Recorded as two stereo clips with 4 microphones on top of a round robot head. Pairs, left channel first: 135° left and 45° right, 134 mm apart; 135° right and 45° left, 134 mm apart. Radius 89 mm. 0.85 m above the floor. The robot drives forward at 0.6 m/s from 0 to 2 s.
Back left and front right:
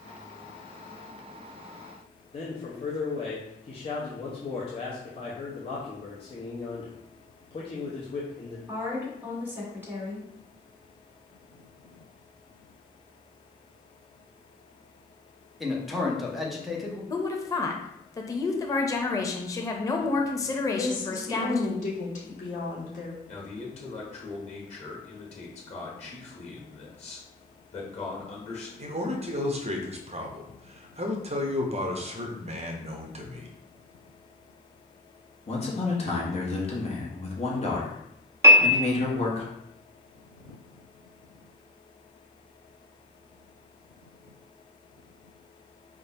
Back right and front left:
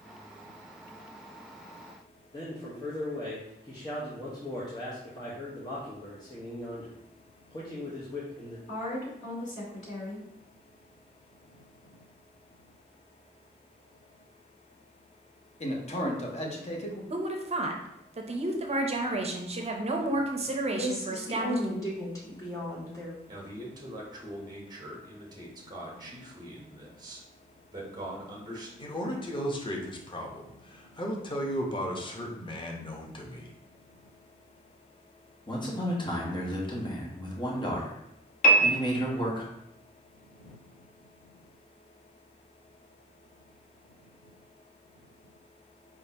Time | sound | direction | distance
2.3 | a man speaking | 170° left | 1.1 m
8.7 | a woman speaking | 120° right | 2 m
15.6 | a man speaking | 135° right | 1.2 m
17.1 | a woman speaking | 75° left | 0.7 m
20.7 | a woman speaking | 160° left | 2 m
23.3 | a man speaking | 105° left | 1.4 m
28.8 | a man speaking | 80° right | 0.9 m
35.5 | a man speaking | 170° left | 1.4 m
38.4 | a piano | 115° right | 0.8 m